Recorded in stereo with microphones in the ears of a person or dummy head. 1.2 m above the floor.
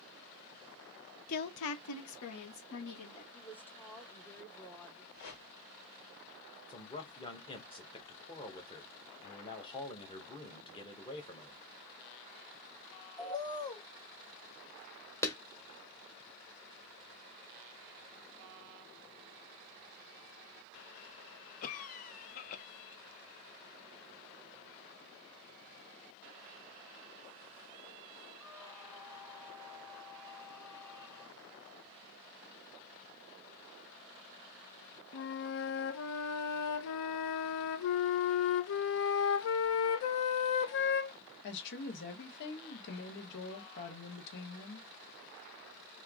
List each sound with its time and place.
1.3 s a woman speaking: 45° left (ahead or behind), 0.7 m; by 3.2 s 60° left (ahead or behind), 2.5 m
3.3 s a woman speaking: 10° left (ahead or behind), 0.7 m
5.1 s a whoosh: 65° left (ahead or behind), 2.5 m
6.7 s a man speaking: 25° left (ahead or behind), 1.2 m
13.2 s a bird: 20° left (ahead or behind), 0.6 m
15.2 s a clap: 15° left (ahead or behind), 1.0 m
21.6 s a cough: 45° left (ahead or behind), 0.7 m
28.4 s a squeak: 15° left (ahead or behind), 2 m
35.1 s a flute: 70° left (ahead or behind), 0.7 m
41.4 s a woman speaking: 60° left (ahead or behind), 1.3 m